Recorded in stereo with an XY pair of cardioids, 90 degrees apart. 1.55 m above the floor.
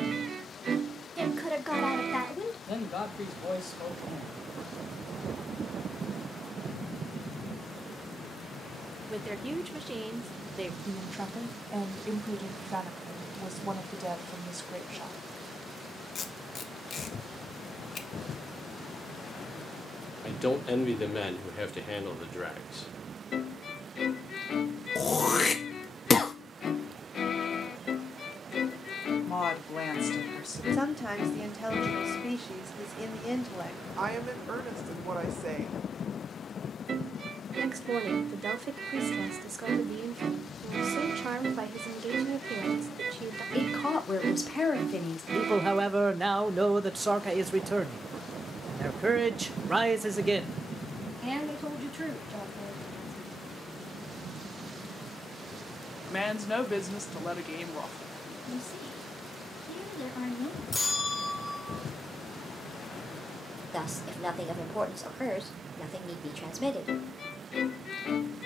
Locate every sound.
1.2 s a woman speaking: 25° right, 0.7 m; by 2.6 s 40° left, 1.0 m
2.7 s a man speaking: 60° left, 1.0 m
9.1 s a woman speaking: 15° right, 0.5 m
10.8 s a woman speaking: 20° right, 0.8 m
16.1 s tape being pulled: 55° left, 0.6 m
20.2 s a man speaking: 25° left, 0.9 m
24.9 s throat clearing: 40° left, 0.5 m
29.3 s a woman speaking: 70° left, 0.8 m
30.7 s a woman speaking: straight ahead, 0.9 m
34.0 s a woman speaking: 50° right, 0.5 m
37.6 s a woman speaking: 55° right, 0.5 m
43.5 s a woman speaking: 25° left, 1.0 m
45.3 s a man speaking: 25° right, 0.5 m
51.2 s a woman speaking: 20° right, 0.8 m
56.1 s a woman speaking: 20° left, 0.7 m
58.5 s a woman speaking: 70° left, 1.2 m
60.7 s a bell: 10° left, 1.0 m
63.7 s a woman speaking: straight ahead, 0.8 m